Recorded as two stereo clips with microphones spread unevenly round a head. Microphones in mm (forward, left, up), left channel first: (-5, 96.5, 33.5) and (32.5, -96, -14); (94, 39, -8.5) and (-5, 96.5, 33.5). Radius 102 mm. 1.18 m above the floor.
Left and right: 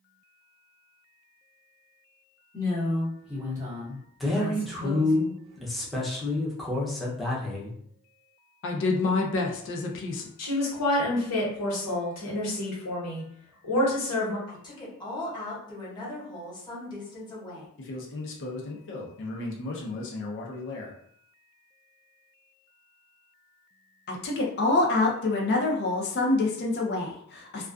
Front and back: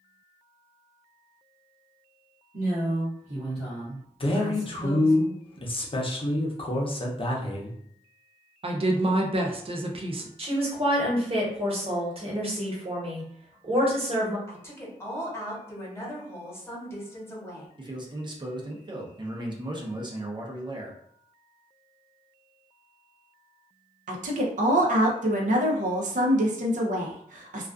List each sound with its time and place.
2.5 s a man speaking: straight behind, 0.9 m; by 5.2 s 65° right, 1.0 m
4.2 s a man speaking: 10° left, 0.7 m
8.6 s a woman speaking: 105° left, 0.5 m
10.4 s a woman speaking: 110° left, 1.1 m
14.5 s a woman speaking: 30° left, 1.2 m
17.8 s a man speaking: 90° left, 0.7 m
24.1 s a woman speaking: 145° left, 0.6 m